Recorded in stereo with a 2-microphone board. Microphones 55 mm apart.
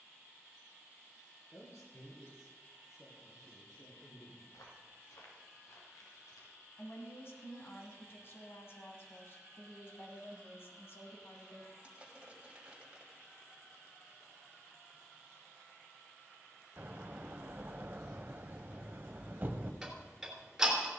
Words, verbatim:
Those babies, said Effie guiltily. And when he was king armed, he took Sir Launcelot's horse, for he was better than his, and so departed.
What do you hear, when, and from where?
1.5 s a man speaking: 60° left (ahead or behind), 4.5 m
4.5 s footsteps: 85° left, 3.5 m; by 6.6 s 80° left, 4.5 m
6.8 s a woman speaking: 50° left (ahead or behind), 2.0 m
11.8 s crushing: 20° right (ahead or behind), 1.7 m
16.8 s a door slam: 35° right (ahead or behind), 1.0 m
19.8 s ticking: 5° right (ahead or behind), 3 m